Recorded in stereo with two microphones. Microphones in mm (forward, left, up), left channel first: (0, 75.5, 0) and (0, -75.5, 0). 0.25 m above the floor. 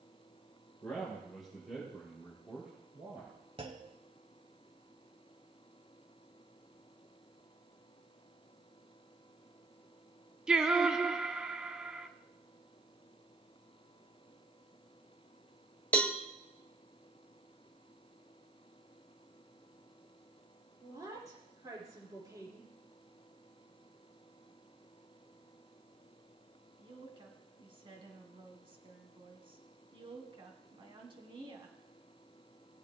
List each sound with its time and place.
0.8 s a man speaking: 5° left (ahead or behind), 4.5 m; by 3.3 s 15° right (ahead or behind), 4 m
3.6 s a clunk: 40° right (ahead or behind), 1.2 m
10.5 s singing: 5° right (ahead or behind), 0.9 m
15.9 s a cowbell: 10° left (ahead or behind), 0.8 m
20.8 s a woman speaking: 20° right (ahead or behind), 7.5 m
26.8 s a woman speaking: 35° right (ahead or behind), 2.0 m